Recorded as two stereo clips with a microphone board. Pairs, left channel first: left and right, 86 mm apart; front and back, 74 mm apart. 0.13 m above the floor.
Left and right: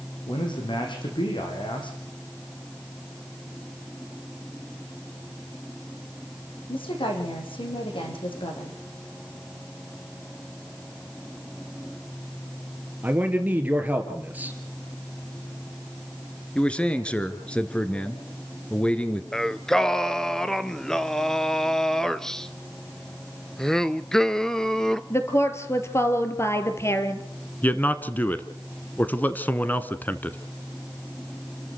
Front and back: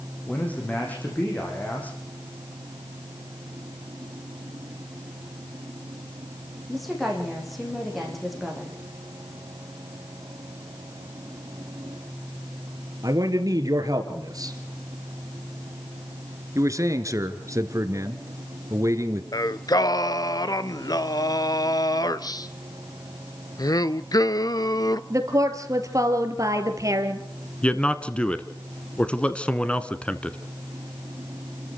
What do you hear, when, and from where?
0.3 s a man speaking: 70° left, 5.5 m
6.7 s a woman speaking: 90° left, 7 m
13.0 s a man speaking: 160° right, 2 m
16.6 s a man speaking: 160° left, 1.7 m
19.3 s singing: 5° left, 0.7 m
25.1 s a woman speaking: 145° left, 2.5 m
27.6 s a man speaking: 55° left, 1.1 m